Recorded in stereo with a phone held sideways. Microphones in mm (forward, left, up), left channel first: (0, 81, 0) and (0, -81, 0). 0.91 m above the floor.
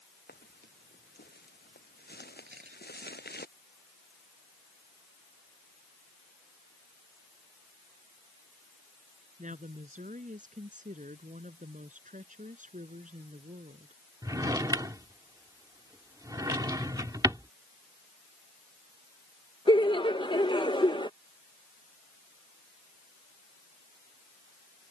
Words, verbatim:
Now the Missouri is considered one of the most treacherous rivers in the world.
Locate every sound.
0.3 s footsteps: 85° left; by 3.5 s 80° left
2.5 s a camera shutter: 75° right (ahead or behind)
9.4 s a woman speaking: 50° right (ahead or behind)
14.2 s a drawer: 25° right (ahead or behind)
19.7 s laughter: 30° left (ahead or behind)